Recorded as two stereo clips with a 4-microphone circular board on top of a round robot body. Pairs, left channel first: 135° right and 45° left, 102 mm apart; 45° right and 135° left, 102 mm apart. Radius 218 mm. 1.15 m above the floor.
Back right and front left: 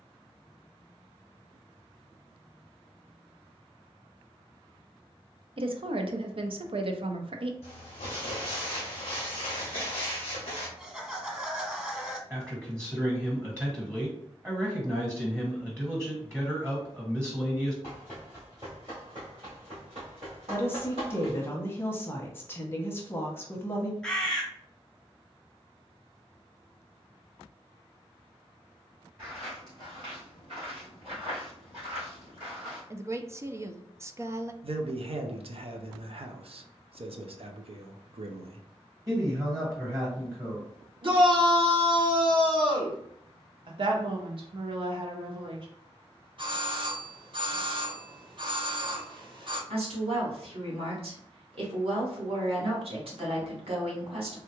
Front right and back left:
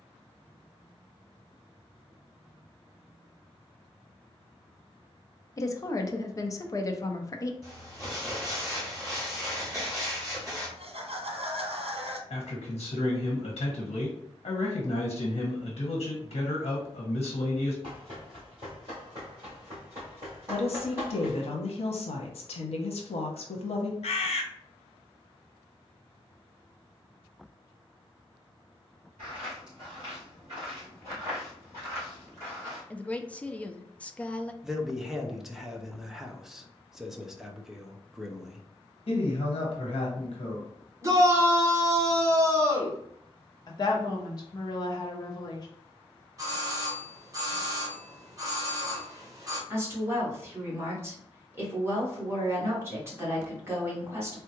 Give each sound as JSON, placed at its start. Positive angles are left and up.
{"t": 5.6, "sound": "a woman speaking", "azimuth_deg": 15, "distance_m": 0.6}
{"t": 7.6, "sound": "crumpling", "azimuth_deg": -130, "distance_m": 0.7}
{"t": 10.8, "sound": "laughter", "azimuth_deg": 125, "distance_m": 1.0}
{"t": 12.3, "sound": "a man speaking", "azimuth_deg": -25, "distance_m": 1.3}
{"t": 17.8, "sound": "running footsteps", "azimuth_deg": 155, "distance_m": 1.2}
{"t": 20.5, "sound": "a woman speaking", "azimuth_deg": -65, "distance_m": 0.7}
{"t": 24.0, "sound": "a bird", "azimuth_deg": -50, "distance_m": 0.5}
{"t": 29.2, "sound": "footsteps", "azimuth_deg": 110, "distance_m": 1.3}
{"t": 32.9, "sound": "a woman speaking", "azimuth_deg": 20, "distance_m": 0.6}
{"t": 34.6, "sound": "a man speaking", "azimuth_deg": 50, "distance_m": 0.8}
{"t": 39.1, "sound": "a man speaking", "azimuth_deg": -20, "distance_m": 1.2}
{"t": 41.0, "sound": "a shout", "azimuth_deg": 75, "distance_m": 1.2}
{"t": 43.7, "sound": "a woman speaking", "azimuth_deg": 5, "distance_m": 0.6}
{"t": 46.4, "sound": "a doorbell", "azimuth_deg": 80, "distance_m": 1.1}
{"t": 49.7, "sound": "a woman speaking", "azimuth_deg": 70, "distance_m": 1.6}